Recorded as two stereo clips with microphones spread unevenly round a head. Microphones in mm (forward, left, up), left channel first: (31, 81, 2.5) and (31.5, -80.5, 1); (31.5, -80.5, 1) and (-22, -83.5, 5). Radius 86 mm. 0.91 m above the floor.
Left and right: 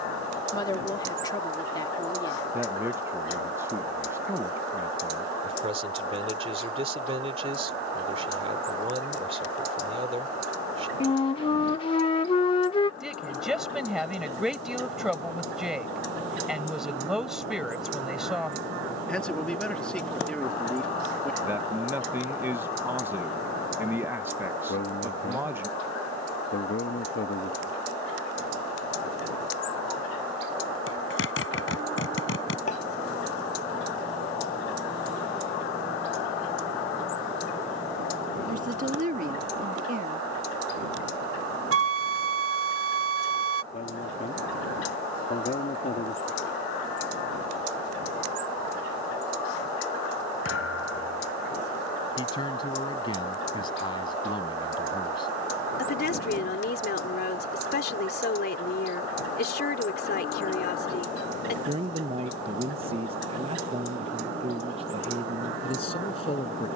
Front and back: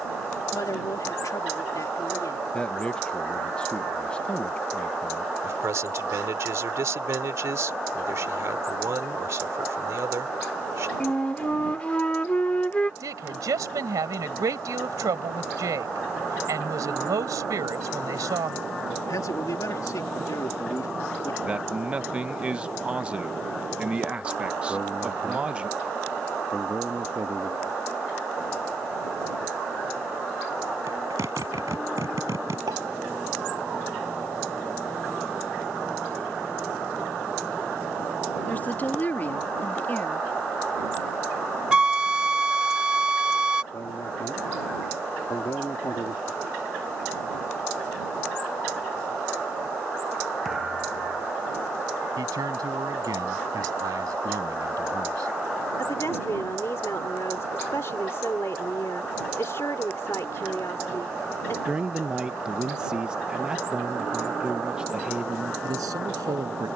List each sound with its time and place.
0.5 s a woman speaking: 25° left
2.5 s a man speaking: 30° right
5.4 s a man speaking: 150° right
11.0 s a flute: 60° left
13.0 s a woman speaking: 175° right
19.1 s a man speaking: 5° left
21.4 s a man speaking: 145° right
24.7 s a man speaking: 115° left
30.9 s a zipper: 115° left
32.7 s a pop: 145° left
38.5 s a woman speaking: 50° right
41.7 s a flute: 105° right
43.7 s a man speaking: 50° left
50.5 s a thud: 95° left
52.2 s a man speaking: 155° left
55.8 s a woman speaking: 65° left
61.6 s a man speaking: 110° right
65.6 s a man speaking: 150° left